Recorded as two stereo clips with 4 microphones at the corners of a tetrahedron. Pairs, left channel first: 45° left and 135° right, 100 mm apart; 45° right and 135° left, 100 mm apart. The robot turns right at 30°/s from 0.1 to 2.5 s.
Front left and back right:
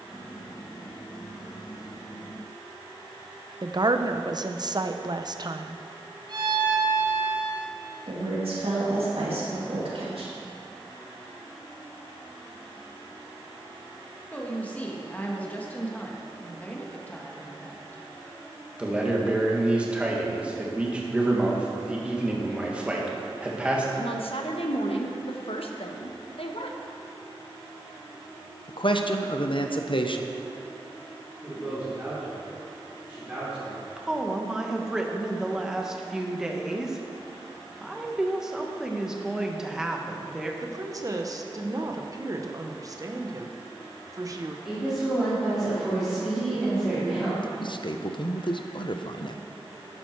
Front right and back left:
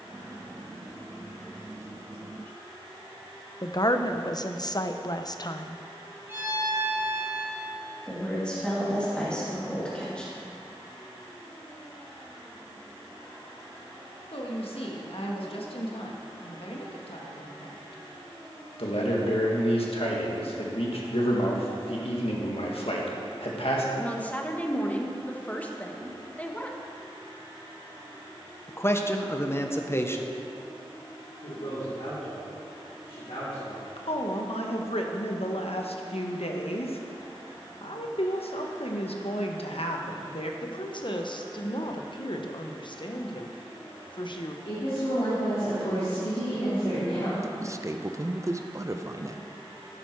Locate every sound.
3.6 s a woman speaking: 90° right, 0.7 m
6.3 s a violin: 160° right, 2.5 m
8.1 s a woman speaking: 125° right, 2.5 m
14.3 s a woman speaking: 30° right, 1.8 m
18.8 s a man speaking: 55° right, 2 m
24.0 s a woman speaking: 30° left, 1.2 m
28.7 s a man speaking: 20° left, 1.0 m
31.4 s a man speaking: 60° right, 3.5 m
34.0 s a woman speaking: 50° right, 1.3 m
40.6 s a woman speaking: 80° right, 1.0 m
44.6 s a woman speaking: 55° right, 4 m
47.4 s a man speaking: 75° left, 0.7 m